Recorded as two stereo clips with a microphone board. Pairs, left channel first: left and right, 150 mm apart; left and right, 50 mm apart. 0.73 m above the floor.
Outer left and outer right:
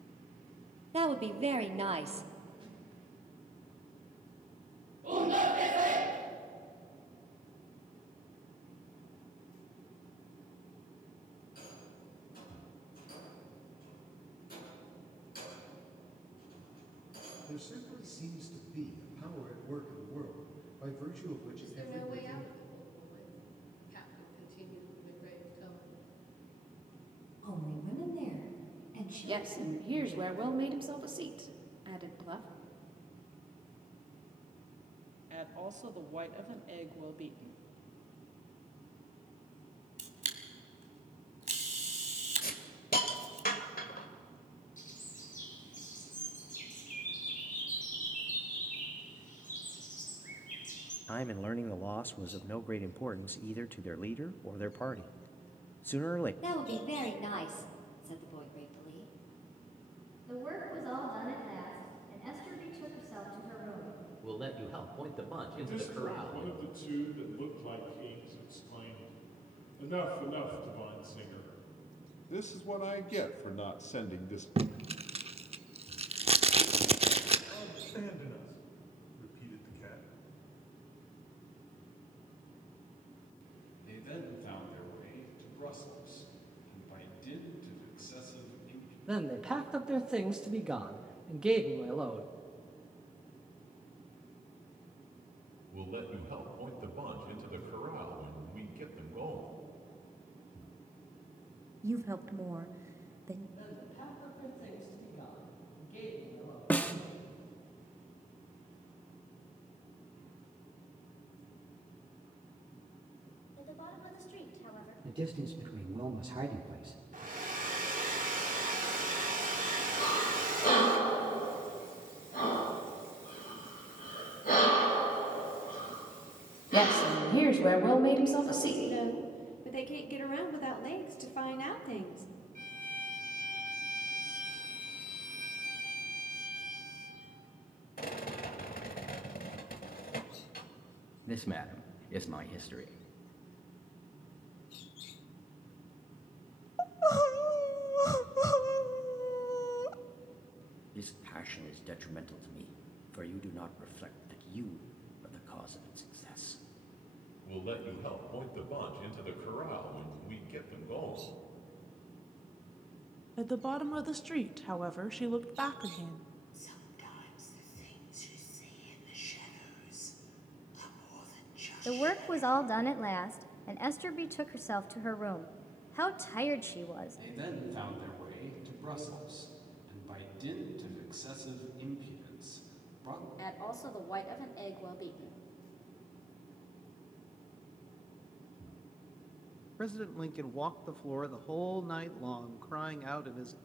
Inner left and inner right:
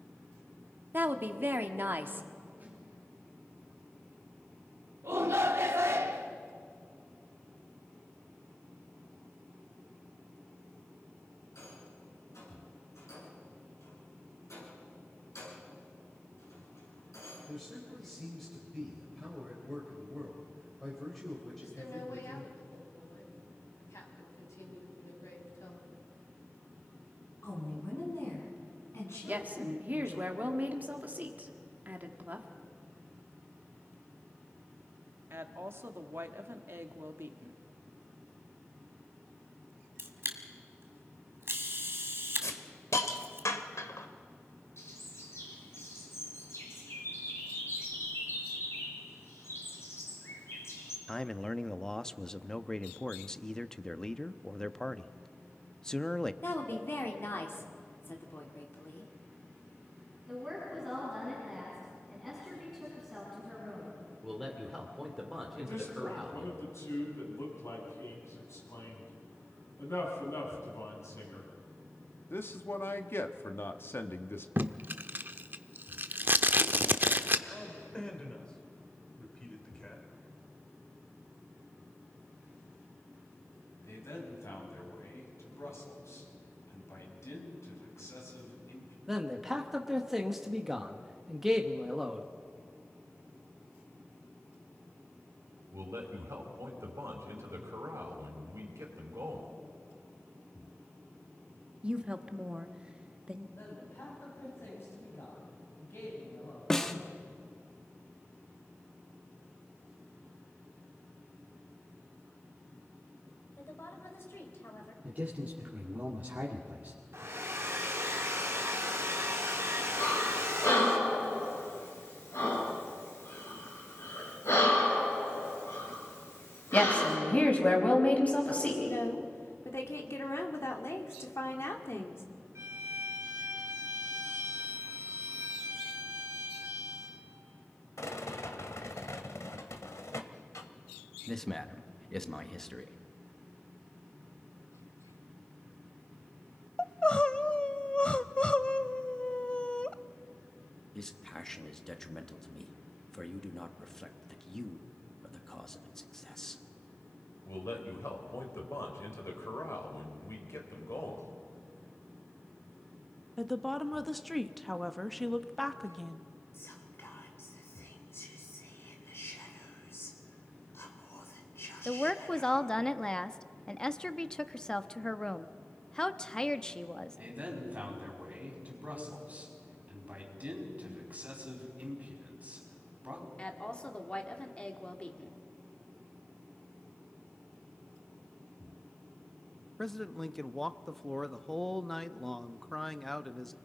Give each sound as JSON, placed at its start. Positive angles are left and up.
{"t": 0.9, "sound": "a woman speaking", "side_deg": -45, "distance_m": 1.3}
{"t": 2.6, "sound": "a snare drum", "side_deg": -35, "distance_m": 4.5}
{"t": 5.0, "sound": "a shout", "side_deg": -60, "distance_m": 1.6}
{"t": 11.6, "sound": "a rattle", "side_deg": 85, "distance_m": 8.5}
{"t": 17.5, "sound": "a man speaking", "side_deg": 5, "distance_m": 3.0}
{"t": 21.6, "sound": "a woman speaking", "side_deg": 80, "distance_m": 5.0}
{"t": 27.4, "sound": "a woman speaking", "side_deg": 65, "distance_m": 6.5}
{"t": 29.3, "sound": "a woman speaking", "side_deg": -35, "distance_m": 1.8}
{"t": 35.3, "sound": "a woman speaking", "side_deg": -55, "distance_m": 1.4}
{"t": 40.0, "sound": "a camera shutter", "side_deg": -55, "distance_m": 1.4}
{"t": 42.4, "sound": "a hiss", "side_deg": 85, "distance_m": 1.7}
{"t": 44.8, "sound": "a bird", "side_deg": 60, "distance_m": 4.5}
{"t": 51.1, "sound": "a man speaking", "side_deg": 15, "distance_m": 0.7}
{"t": 56.4, "sound": "a woman speaking", "side_deg": 50, "distance_m": 1.8}
{"t": 60.3, "sound": "a woman speaking", "side_deg": 0, "distance_m": 6.0}
{"t": 64.2, "sound": "a man speaking", "side_deg": -5, "distance_m": 1.9}
{"t": 65.6, "sound": "a man speaking", "side_deg": 75, "distance_m": 6.5}
{"t": 72.3, "sound": "a man speaking", "side_deg": 50, "distance_m": 1.0}
{"t": 74.6, "sound": "tape being pulled", "side_deg": -45, "distance_m": 0.7}
{"t": 77.5, "sound": "a man speaking", "side_deg": 20, "distance_m": 3.5}
{"t": 83.8, "sound": "a man speaking", "side_deg": 70, "distance_m": 5.5}
{"t": 89.1, "sound": "a man speaking", "side_deg": -5, "distance_m": 1.1}
{"t": 95.7, "sound": "a man speaking", "side_deg": -75, "distance_m": 3.5}
{"t": 101.8, "sound": "a woman speaking", "side_deg": -20, "distance_m": 1.2}
{"t": 103.5, "sound": "a man speaking", "side_deg": 60, "distance_m": 5.0}
{"t": 106.7, "sound": "a snare drum", "side_deg": 10, "distance_m": 1.2}
{"t": 113.6, "sound": "a woman speaking", "side_deg": 60, "distance_m": 4.0}
{"t": 115.0, "sound": "a man speaking", "side_deg": -35, "distance_m": 2.5}
{"t": 117.1, "sound": "a hair dryer", "side_deg": -65, "distance_m": 2.5}
{"t": 120.0, "sound": "breathing", "side_deg": 70, "distance_m": 7.0}
{"t": 126.7, "sound": "a woman speaking", "side_deg": 30, "distance_m": 4.5}
{"t": 128.8, "sound": "a woman speaking", "side_deg": 65, "distance_m": 2.5}
{"t": 132.6, "sound": "a violin", "side_deg": -75, "distance_m": 2.5}
{"t": 138.0, "sound": "a rattle", "side_deg": 80, "distance_m": 1.2}
{"t": 141.3, "sound": "a man speaking", "side_deg": 10, "distance_m": 0.9}
{"t": 146.8, "sound": "crying", "side_deg": 20, "distance_m": 0.6}
{"t": 150.9, "sound": "a man speaking", "side_deg": 10, "distance_m": 1.2}
{"t": 157.4, "sound": "a man speaking", "side_deg": 75, "distance_m": 3.5}
{"t": 163.4, "sound": "a woman speaking", "side_deg": 0, "distance_m": 0.8}
{"t": 166.5, "sound": "whispering", "side_deg": 55, "distance_m": 3.5}
{"t": 171.8, "sound": "a woman speaking", "side_deg": 15, "distance_m": 0.7}
{"t": 177.2, "sound": "a man speaking", "side_deg": -30, "distance_m": 4.5}
{"t": 183.4, "sound": "a woman speaking", "side_deg": 25, "distance_m": 2.0}
{"t": 189.8, "sound": "a man speaking", "side_deg": 5, "distance_m": 0.6}